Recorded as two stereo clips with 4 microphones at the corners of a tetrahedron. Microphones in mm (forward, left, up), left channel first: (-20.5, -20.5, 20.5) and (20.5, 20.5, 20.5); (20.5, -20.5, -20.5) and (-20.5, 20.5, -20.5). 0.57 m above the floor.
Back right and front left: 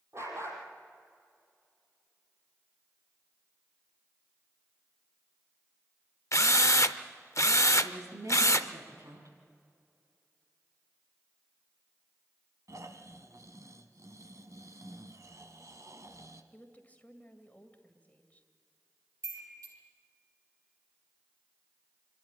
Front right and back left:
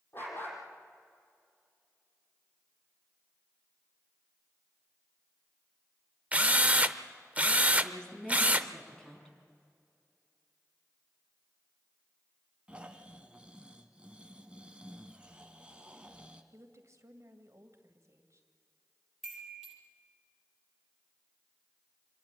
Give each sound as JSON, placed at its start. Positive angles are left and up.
{"t": 0.1, "sound": "a dog barking", "azimuth_deg": 5, "distance_m": 5.0}
{"t": 6.3, "sound": "a drill", "azimuth_deg": -165, "distance_m": 0.8}
{"t": 7.8, "sound": "a woman speaking", "azimuth_deg": 30, "distance_m": 5.0}
{"t": 12.7, "sound": "snoring", "azimuth_deg": 60, "distance_m": 1.2}
{"t": 16.5, "sound": "a woman speaking", "azimuth_deg": 160, "distance_m": 2.5}
{"t": 19.2, "sound": "a chime", "azimuth_deg": 45, "distance_m": 7.5}